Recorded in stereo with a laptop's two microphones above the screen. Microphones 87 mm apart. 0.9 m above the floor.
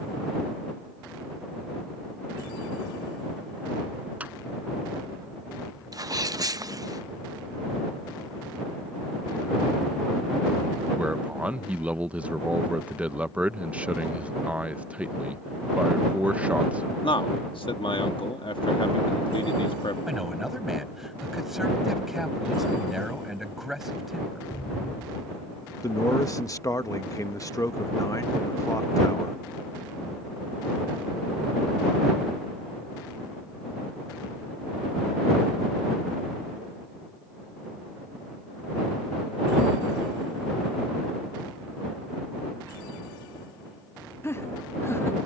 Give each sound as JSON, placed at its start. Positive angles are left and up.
{"t": 4.2, "sound": "a clap", "side_deg": -15}
{"t": 5.9, "sound": "a sneeze", "side_deg": -45}
{"t": 11.0, "sound": "a man speaking", "side_deg": -15}
{"t": 17.0, "sound": "a man speaking", "side_deg": 75}
{"t": 20.1, "sound": "a man speaking", "side_deg": 0}
{"t": 24.5, "sound": "an explosion", "side_deg": 75}
{"t": 25.8, "sound": "a man speaking", "side_deg": 40}
{"t": 44.2, "sound": "laughter", "side_deg": 30}